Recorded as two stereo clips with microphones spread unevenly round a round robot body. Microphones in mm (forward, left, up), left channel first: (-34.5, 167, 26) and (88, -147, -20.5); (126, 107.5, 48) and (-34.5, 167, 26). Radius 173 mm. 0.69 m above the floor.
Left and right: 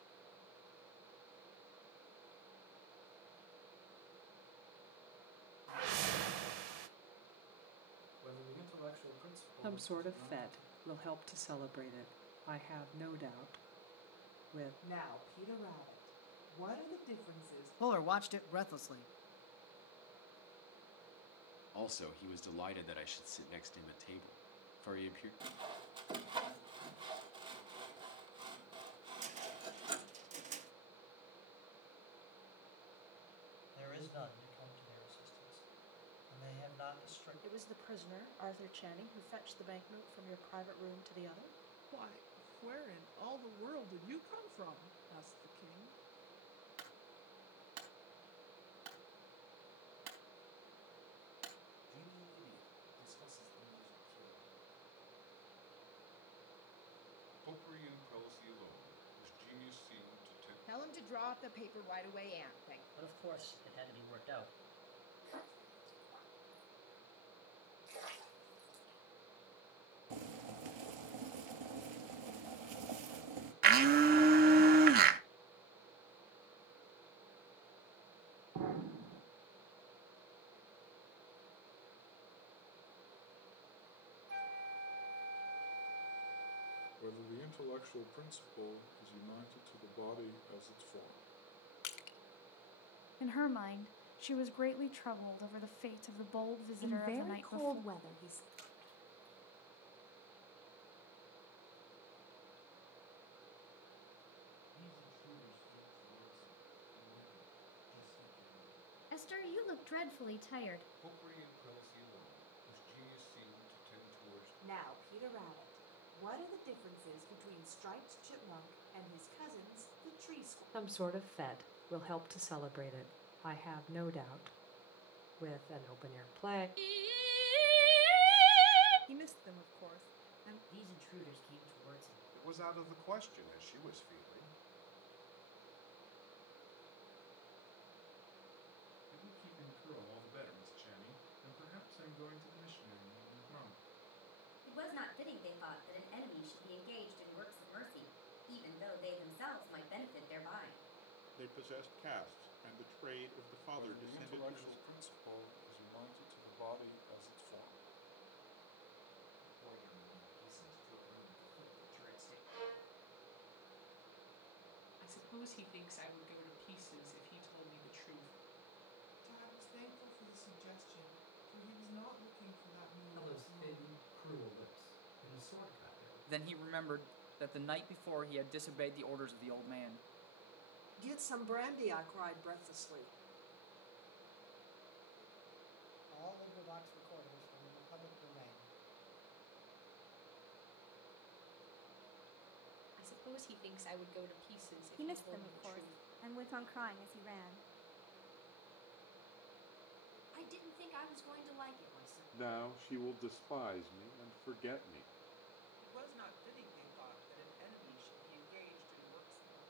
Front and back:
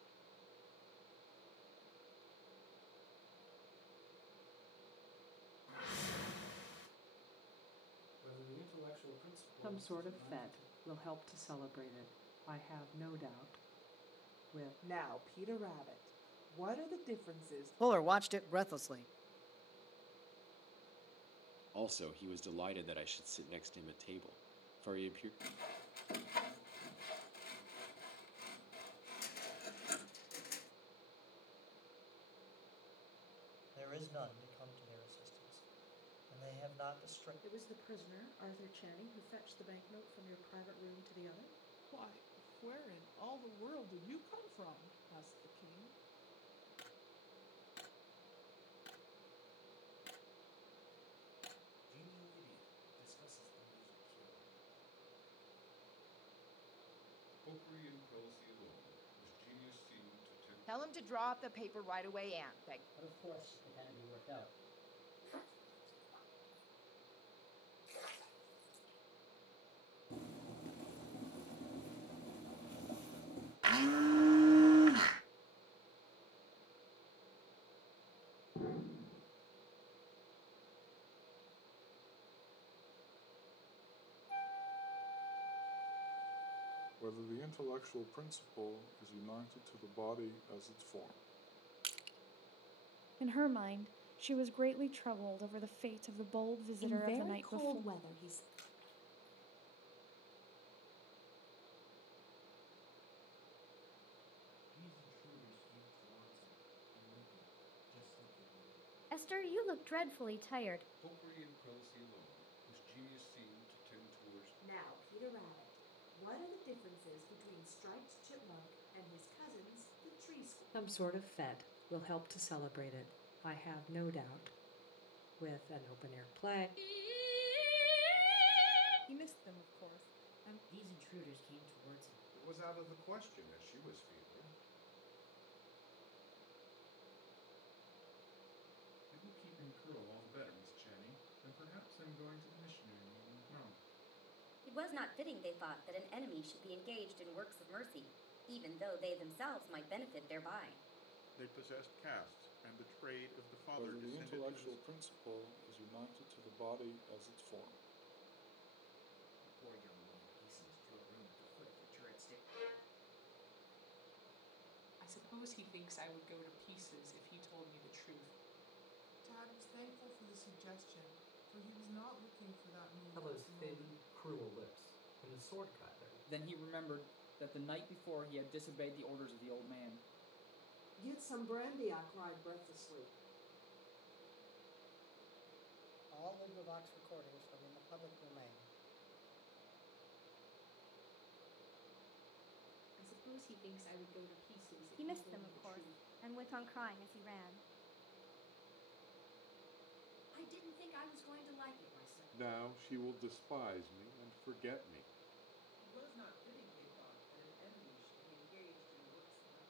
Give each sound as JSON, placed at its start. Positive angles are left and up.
{"t": 5.7, "sound": "a whoosh", "azimuth_deg": -55, "distance_m": 0.9}
{"t": 8.2, "sound": "a man speaking", "azimuth_deg": -35, "distance_m": 5.5}
{"t": 9.6, "sound": "a woman speaking", "azimuth_deg": -120, "distance_m": 0.9}
{"t": 14.8, "sound": "a woman speaking", "azimuth_deg": 70, "distance_m": 2.0}
{"t": 17.8, "sound": "a man speaking", "azimuth_deg": 75, "distance_m": 0.7}
{"t": 21.7, "sound": "a man speaking", "azimuth_deg": 125, "distance_m": 0.9}
{"t": 25.4, "sound": "sawing", "azimuth_deg": 0, "distance_m": 1.8}
{"t": 29.2, "sound": "a cupboard door", "azimuth_deg": -10, "distance_m": 0.7}
{"t": 33.8, "sound": "a man speaking", "azimuth_deg": 90, "distance_m": 4.5}
{"t": 37.4, "sound": "a woman speaking", "azimuth_deg": -55, "distance_m": 1.7}
{"t": 41.9, "sound": "a woman speaking", "azimuth_deg": -55, "distance_m": 0.8}
{"t": 46.8, "sound": "a clunk", "azimuth_deg": -60, "distance_m": 4.0}
{"t": 51.9, "sound": "a man speaking", "azimuth_deg": 5, "distance_m": 5.0}
{"t": 57.4, "sound": "a man speaking", "azimuth_deg": -55, "distance_m": 2.5}
{"t": 60.7, "sound": "a woman speaking", "azimuth_deg": 75, "distance_m": 0.9}
{"t": 63.0, "sound": "a man speaking", "azimuth_deg": -100, "distance_m": 2.5}
{"t": 65.2, "sound": "a splash", "azimuth_deg": -10, "distance_m": 9.5}
{"t": 70.1, "sound": "boiling", "azimuth_deg": -75, "distance_m": 2.0}
{"t": 73.6, "sound": "a blender", "azimuth_deg": -130, "distance_m": 0.6}
{"t": 78.5, "sound": "an explosion", "azimuth_deg": -55, "distance_m": 1.7}
{"t": 84.3, "sound": "a flute", "azimuth_deg": -60, "distance_m": 1.3}
{"t": 87.0, "sound": "a man speaking", "azimuth_deg": 50, "distance_m": 1.8}
{"t": 91.8, "sound": "crushing", "azimuth_deg": 130, "distance_m": 1.0}
{"t": 93.2, "sound": "a woman speaking", "azimuth_deg": 130, "distance_m": 0.7}
{"t": 96.8, "sound": "a woman speaking", "azimuth_deg": 20, "distance_m": 1.3}
{"t": 98.5, "sound": "a splash", "azimuth_deg": -5, "distance_m": 6.0}
{"t": 104.7, "sound": "a man speaking", "azimuth_deg": 40, "distance_m": 5.0}
{"t": 109.1, "sound": "a woman speaking", "azimuth_deg": 65, "distance_m": 1.1}
{"t": 111.0, "sound": "a man speaking", "azimuth_deg": 15, "distance_m": 4.0}
{"t": 114.6, "sound": "a woman speaking", "azimuth_deg": -35, "distance_m": 2.0}
{"t": 120.7, "sound": "a woman speaking", "azimuth_deg": 15, "distance_m": 1.7}
{"t": 126.8, "sound": "singing", "azimuth_deg": -65, "distance_m": 1.1}
{"t": 129.1, "sound": "a woman speaking", "azimuth_deg": -40, "distance_m": 0.8}
{"t": 130.7, "sound": "a man speaking", "azimuth_deg": 25, "distance_m": 7.0}
{"t": 132.3, "sound": "a man speaking", "azimuth_deg": -60, "distance_m": 2.5}
{"t": 139.1, "sound": "a man speaking", "azimuth_deg": -15, "distance_m": 10.0}
{"t": 144.6, "sound": "a woman speaking", "azimuth_deg": 70, "distance_m": 3.5}
{"t": 151.4, "sound": "a man speaking", "azimuth_deg": -5, "distance_m": 1.4}
{"t": 153.8, "sound": "a man speaking", "azimuth_deg": 120, "distance_m": 1.3}
{"t": 159.4, "sound": "a man speaking", "azimuth_deg": 10, "distance_m": 6.0}
{"t": 162.5, "sound": "a violin", "azimuth_deg": -20, "distance_m": 9.0}
{"t": 165.0, "sound": "a woman speaking", "azimuth_deg": 45, "distance_m": 5.5}
{"t": 169.2, "sound": "a woman speaking", "azimuth_deg": 40, "distance_m": 6.5}
{"t": 173.2, "sound": "a man speaking", "azimuth_deg": 50, "distance_m": 5.5}
{"t": 176.3, "sound": "a man speaking", "azimuth_deg": -80, "distance_m": 0.9}
{"t": 181.0, "sound": "a woman speaking", "azimuth_deg": -95, "distance_m": 2.0}
{"t": 186.1, "sound": "a man speaking", "azimuth_deg": 40, "distance_m": 3.0}
{"t": 193.0, "sound": "a woman speaking", "azimuth_deg": -85, "distance_m": 1.7}
{"t": 195.0, "sound": "a woman speaking", "azimuth_deg": -135, "distance_m": 0.9}
{"t": 200.3, "sound": "a woman speaking", "azimuth_deg": -25, "distance_m": 4.0}
{"t": 202.3, "sound": "a man speaking", "azimuth_deg": -165, "distance_m": 0.7}
{"t": 205.8, "sound": "a woman speaking", "azimuth_deg": -65, "distance_m": 4.0}